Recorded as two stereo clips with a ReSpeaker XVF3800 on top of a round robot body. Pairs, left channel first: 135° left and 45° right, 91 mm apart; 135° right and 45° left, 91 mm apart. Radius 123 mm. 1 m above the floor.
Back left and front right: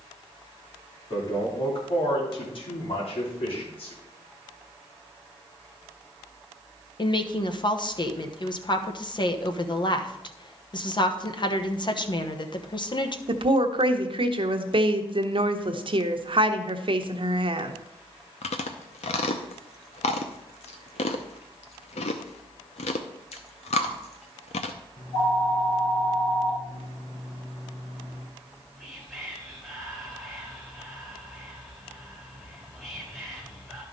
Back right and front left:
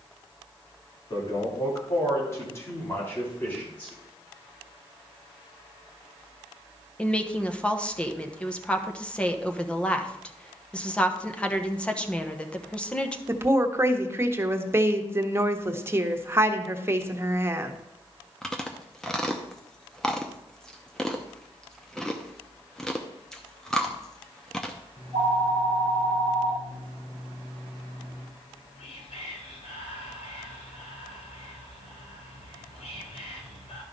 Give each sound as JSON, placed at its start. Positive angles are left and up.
{"t": 1.1, "sound": "a man speaking", "azimuth_deg": 180, "distance_m": 3.0}
{"t": 7.0, "sound": "a woman speaking", "azimuth_deg": 150, "distance_m": 1.2}
{"t": 13.3, "sound": "a woman speaking", "azimuth_deg": -20, "distance_m": 1.1}
{"t": 18.4, "sound": "chewing", "azimuth_deg": 140, "distance_m": 0.6}
{"t": 25.0, "sound": "a phone ringing", "azimuth_deg": 180, "distance_m": 3.5}
{"t": 28.4, "sound": "whispering", "azimuth_deg": -135, "distance_m": 3.0}